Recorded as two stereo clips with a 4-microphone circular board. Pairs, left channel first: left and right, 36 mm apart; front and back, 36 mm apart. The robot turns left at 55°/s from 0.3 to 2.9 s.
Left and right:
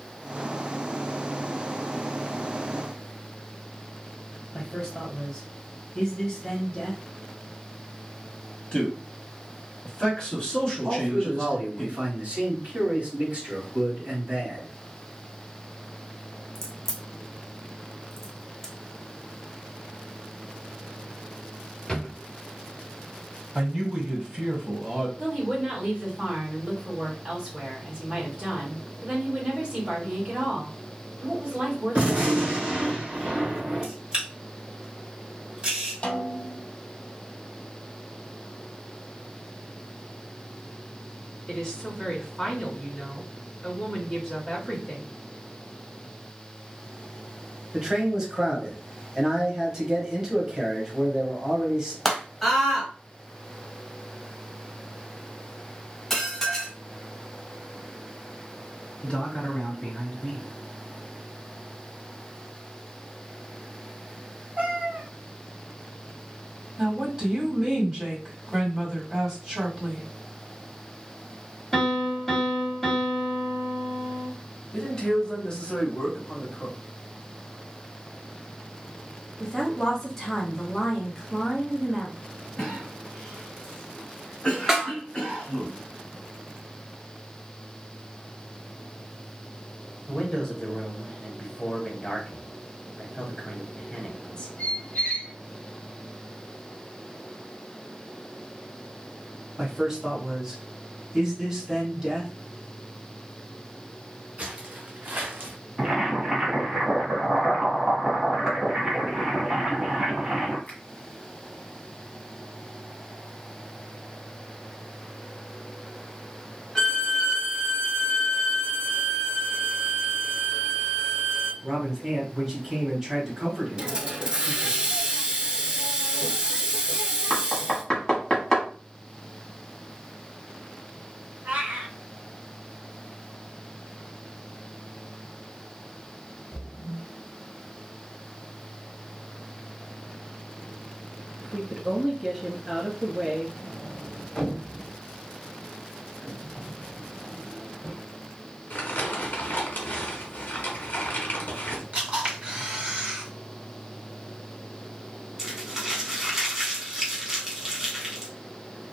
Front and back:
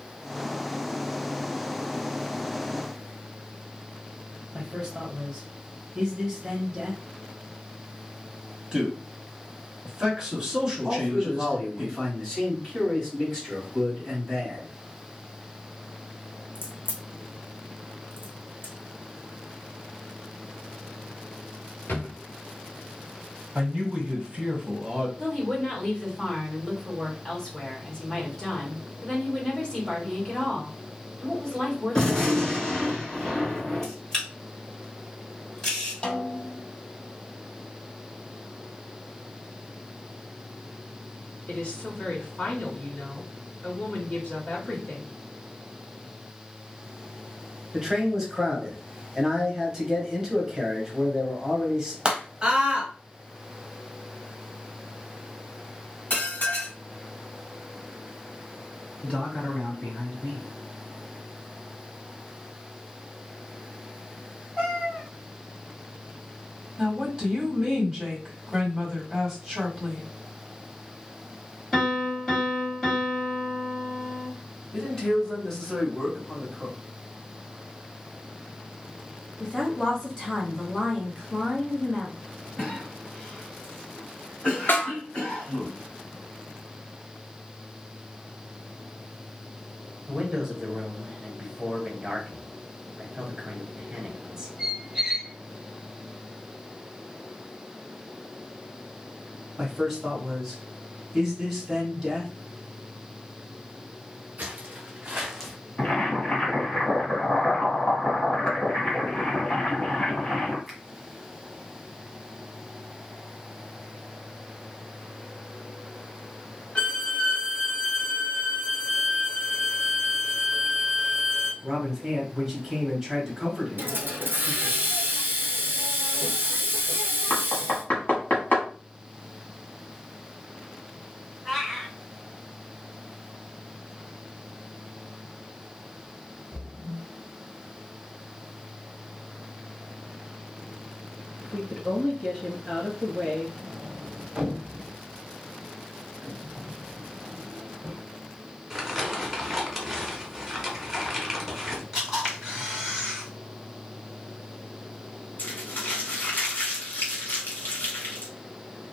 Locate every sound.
4.5 s a man speaking: 140° left, 1.1 m
8.7 s a man speaking: 125° left, 1.5 m
10.8 s a man speaking: 85° right, 1.6 m
16.6 s a crack: 15° left, 1.1 m
21.9 s a drawer: 20° left, 1.3 m
23.6 s a man speaking: 140° right, 1.2 m
25.2 s a woman speaking: 55° right, 1.7 m
31.9 s a gunshot: 70° right, 1.8 m
33.8 s a camera shutter: 55° right, 1.7 m
36.0 s a snare drum: 50° left, 0.6 m
41.5 s a woman speaking: 30° left, 1.4 m
47.7 s a man speaking: 120° right, 1.0 m
52.0 s a scream: 170° left, 1.0 m
56.1 s dishes clattering: 10° left, 1.1 m
59.0 s a man speaking: 45° left, 1.8 m
64.6 s a cat meowing: 65° right, 1.6 m
66.8 s a woman speaking: 100° right, 1.3 m
71.7 s a piano: 40° left, 1.5 m
74.7 s a man speaking: 55° left, 1.0 m
79.4 s a woman speaking: 25° left, 1.2 m
82.6 s a cough: 40° left, 1.9 m
84.7 s a snare drum: 5° right, 1.1 m
90.1 s a man speaking: 130° left, 1.0 m
94.6 s a squeak: 100° left, 0.8 m
99.6 s a man speaking: 95° right, 0.9 m
104.4 s footsteps: 140° right, 1.2 m; by 105.6 s 75° right, 0.7 m
105.8 s boiling: 30° right, 1.4 m
110.7 s a finger snap: 100° left, 1.4 m
116.8 s a violin: 15° left, 0.9 m
121.6 s a man speaking: 120° right, 1.1 m
123.8 s a hiss: 150° right, 0.5 m
127.3 s knocking: 25° left, 1.0 m
131.4 s a cat meowing: 90° right, 0.6 m
136.5 s a splash: 60° left, 0.9 m
141.4 s a woman speaking: 150° right, 1.2 m
143.6 s a sliding door: 140° left, 0.6 m
148.7 s crumpling: 95° left, 0.9 m
151.9 s a camera shutter: 95° right, 1.8 m
155.4 s crumpling: 15° right, 1.0 m